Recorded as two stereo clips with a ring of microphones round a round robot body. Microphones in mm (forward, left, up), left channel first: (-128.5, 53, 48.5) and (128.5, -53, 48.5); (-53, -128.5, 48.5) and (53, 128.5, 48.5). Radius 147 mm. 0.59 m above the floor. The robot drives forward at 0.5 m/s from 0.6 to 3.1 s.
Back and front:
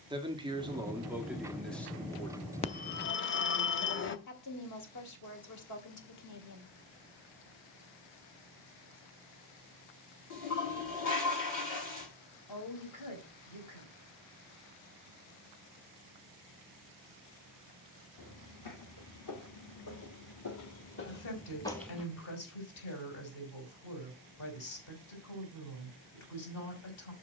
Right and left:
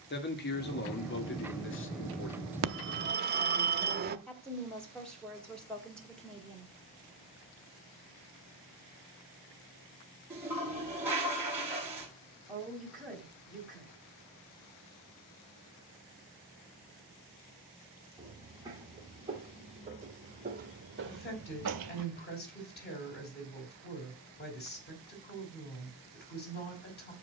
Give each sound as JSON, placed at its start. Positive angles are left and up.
{"t": 0.1, "sound": "a man speaking", "azimuth_deg": -85, "distance_m": 1.6}
{"t": 2.6, "sound": "a phone ringing", "azimuth_deg": 95, "distance_m": 0.7}
{"t": 4.3, "sound": "a woman speaking", "azimuth_deg": 160, "distance_m": 2.0}
{"t": 10.3, "sound": "a toilet flushing", "azimuth_deg": 150, "distance_m": 6.0}
{"t": 12.5, "sound": "a woman speaking", "azimuth_deg": 155, "distance_m": 4.5}
{"t": 18.2, "sound": "footsteps", "azimuth_deg": 145, "distance_m": 2.5}
{"t": 21.1, "sound": "a woman speaking", "azimuth_deg": -165, "distance_m": 3.5}